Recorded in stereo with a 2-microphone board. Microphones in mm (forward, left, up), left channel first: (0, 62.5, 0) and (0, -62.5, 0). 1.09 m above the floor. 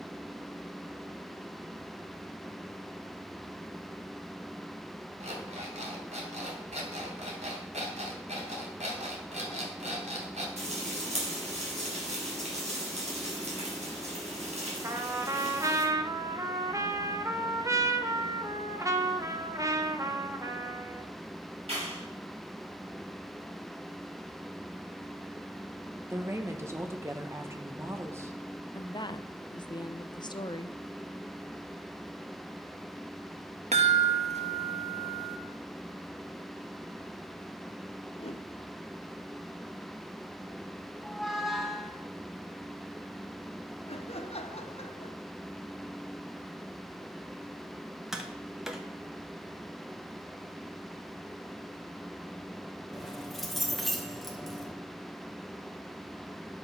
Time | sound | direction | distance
5.2 | an alarm clock | 75° right (ahead or behind) | 2.5 m
10.6 | frying | 70° right (ahead or behind) | 5 m
14.8 | a trumpet | 25° right (ahead or behind) | 0.9 m
21.7 | a clap | 55° right (ahead or behind) | 6.5 m
26.1 | a woman speaking | 20° right (ahead or behind) | 1.1 m
28.8 | a woman speaking | 40° left (ahead or behind) | 0.6 m
33.7 | a chime | 70° right (ahead or behind) | 1.1 m
38.2 | a whoosh | 60° left (ahead or behind) | 0.7 m
41.0 | a squeak | 5° right (ahead or behind) | 0.9 m
43.9 | laughter | 60° left (ahead or behind) | 1.1 m
48.1 | tapping | 5° right (ahead or behind) | 1.1 m
52.9 | keys jangling | centre (ahead or behind) | 1.4 m